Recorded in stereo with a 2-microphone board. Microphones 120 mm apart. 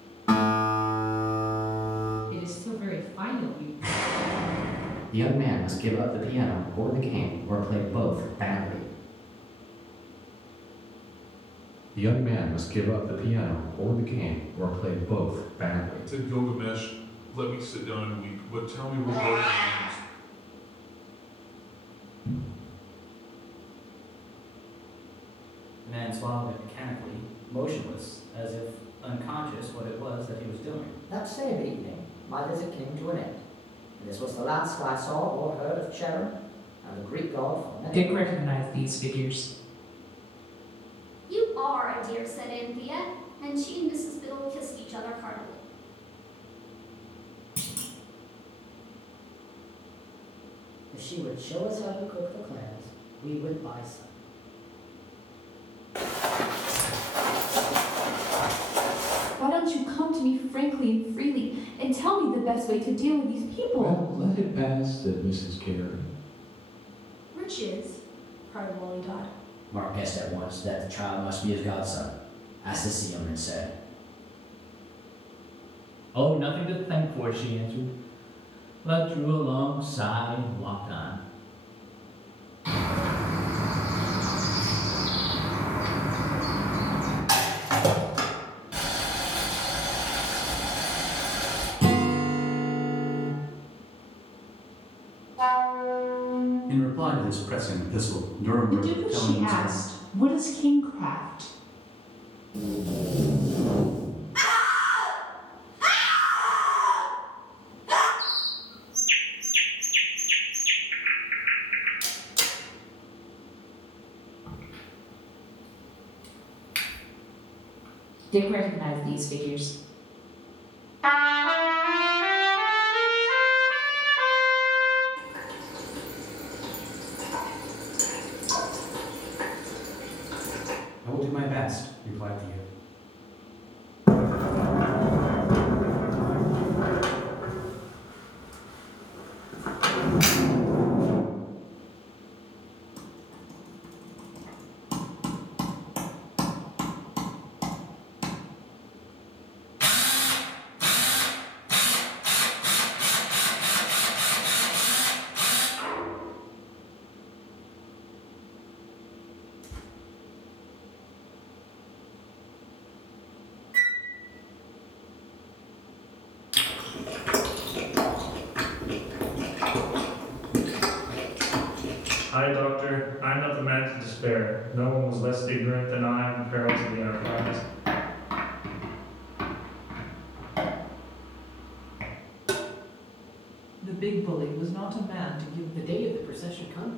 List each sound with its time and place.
0.3 s a guitar: 25° left (ahead or behind), 1.7 m
2.3 s a woman speaking: 30° right (ahead or behind), 1.8 m
3.8 s an explosion: 20° right (ahead or behind), 1.1 m
5.1 s a man speaking: 25° right (ahead or behind), 1.2 m
11.9 s a man speaking: 5° left (ahead or behind), 1.8 m
16.1 s a man speaking: 5° right (ahead or behind), 1.3 m
19.1 s a cat meowing: 55° right (ahead or behind), 1.6 m
22.2 s a cupboard door: 55° left (ahead or behind), 0.5 m
25.9 s a man speaking: 15° right (ahead or behind), 1.5 m
31.1 s a man speaking: 20° left (ahead or behind), 1.4 m
37.9 s a woman speaking: 15° left (ahead or behind), 1.6 m
41.3 s a woman speaking: centre (ahead or behind), 1.5 m
47.6 s a clunk: 15° right (ahead or behind), 0.5 m
50.9 s a man speaking: 25° right (ahead or behind), 1.2 m
56.0 s running footsteps: 20° left (ahead or behind), 1.1 m; by 59.3 s 80° right, 1.9 m
59.4 s a woman speaking: 35° right (ahead or behind), 1.2 m
63.8 s a man speaking: 40° left (ahead or behind), 1.6 m
67.3 s a woman speaking: 5° left (ahead or behind), 1.5 m
69.7 s a man speaking: 35° right (ahead or behind), 1.2 m
76.1 s a man speaking: 15° right (ahead or behind), 1.5 m
82.7 s a bird: 15° right (ahead or behind), 1.4 m
87.3 s a rattle: 35° right (ahead or behind), 1.0 m
88.7 s boiling: 10° right (ahead or behind), 1.6 m
91.8 s a guitar: 55° right (ahead or behind), 0.7 m
95.4 s a flute: 35° right (ahead or behind), 1.2 m
96.7 s a man speaking: 20° right (ahead or behind), 1.0 m
98.7 s a woman speaking: 45° left (ahead or behind), 1.9 m
102.5 s tape being pulled: 10° left (ahead or behind), 1.2 m
104.3 s a scream: 15° left (ahead or behind), 1.5 m
108.2 s a bird: 25° right (ahead or behind), 0.6 m
112.0 s a camera shutter: 45° right (ahead or behind), 0.8 m
114.5 s a crack: 15° left (ahead or behind), 0.9 m
118.3 s a woman speaking: 40° right (ahead or behind), 1.5 m
121.0 s a trumpet: 5° left (ahead or behind), 0.8 m
125.2 s a running tap: 40° right (ahead or behind), 1.3 m
131.0 s a man speaking: 10° right (ahead or behind), 1.3 m
134.1 s a sliding door: 35° left (ahead or behind), 0.5 m
140.2 s a camera shutter: 5° right (ahead or behind), 1.3 m
143.0 s typing on a keyboard: 45° left (ahead or behind), 0.8 m
149.8 s a drill: 20° left (ahead or behind), 1.9 m
155.8 s a clunk: 5° left (ahead or behind), 0.6 m
159.6 s tearing paper: 40° left (ahead or behind), 1.5 m
163.7 s a flute: 15° left (ahead or behind), 1.6 m
166.5 s chewing: 15° right (ahead or behind), 0.9 m
172.3 s a man speaking: 35° right (ahead or behind), 1.8 m
176.7 s typing on a keyboard: 30° right (ahead or behind), 1.0 m
182.5 s tapping: 35° right (ahead or behind), 0.6 m
183.8 s a woman speaking: 10° left (ahead or behind), 1.0 m
185.7 s a man speaking: 20° left (ahead or behind), 1.3 m